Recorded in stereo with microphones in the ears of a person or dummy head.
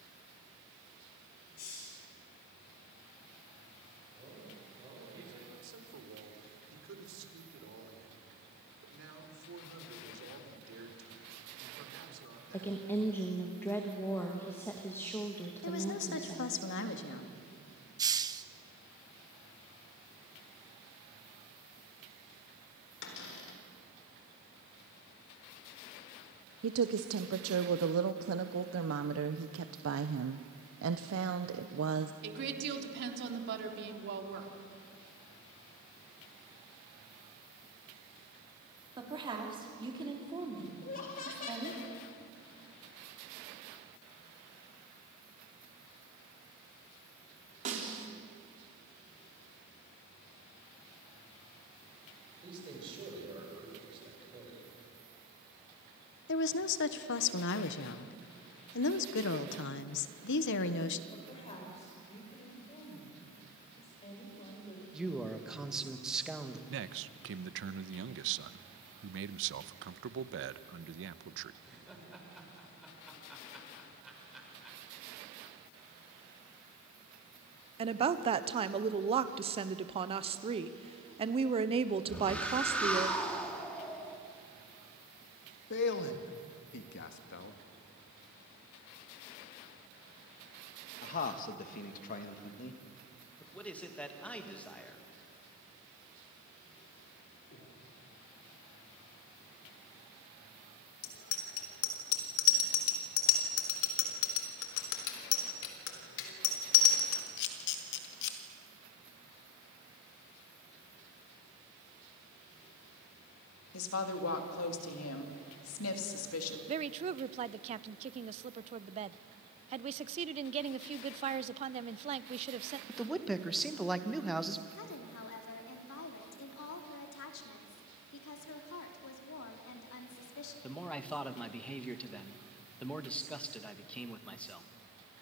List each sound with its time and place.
1.6 s a hiss: 50° left (ahead or behind), 5.5 m
4.1 s a man speaking: 30° right (ahead or behind), 8 m
5.5 s a man speaking: 80° right, 4 m
12.5 s a woman speaking: 15° left (ahead or behind), 1.7 m
15.6 s a woman speaking: 70° left (ahead or behind), 2 m
18.0 s a hiss: 20° right (ahead or behind), 0.6 m
23.0 s a cupboard door: 70° left (ahead or behind), 3.5 m
26.6 s a woman speaking: 85° right, 0.9 m
32.2 s a woman speaking: 60° right (ahead or behind), 3.5 m
39.0 s a woman speaking: 25° right (ahead or behind), 3.5 m
40.8 s laughter: 45° left (ahead or behind), 3.5 m
47.6 s a snare drum: 45° right (ahead or behind), 3.5 m
52.4 s a man speaking: 25° right (ahead or behind), 7.5 m
56.3 s a woman speaking: 65° left (ahead or behind), 1.2 m
61.1 s a woman speaking: 35° left (ahead or behind), 6.5 m
64.9 s a man speaking: 5° right (ahead or behind), 1.7 m
66.7 s a man speaking: 65° right (ahead or behind), 1.0 m
71.6 s laughter: centre (ahead or behind), 7 m
77.8 s a woman speaking: 35° right (ahead or behind), 0.9 m
82.1 s a whoosh: 10° left (ahead or behind), 2.5 m
85.7 s a man speaking: 65° left (ahead or behind), 1.9 m
91.0 s a man speaking: 45° left (ahead or behind), 1.7 m
93.4 s a man speaking: 5° left (ahead or behind), 2.5 m
97.5 s breathing: 60° left (ahead or behind), 5 m
101.0 s a bicycle bell: 75° left (ahead or behind), 3.5 m
107.4 s a camera shutter: 65° left (ahead or behind), 2.5 m
113.7 s a woman speaking: 85° left, 2.5 m
116.7 s a woman speaking: 35° right (ahead or behind), 0.7 m
122.9 s a man speaking: centre (ahead or behind), 1.3 m
124.7 s a woman speaking: 75° left (ahead or behind), 3 m
130.6 s a man speaking: 10° left (ahead or behind), 1.4 m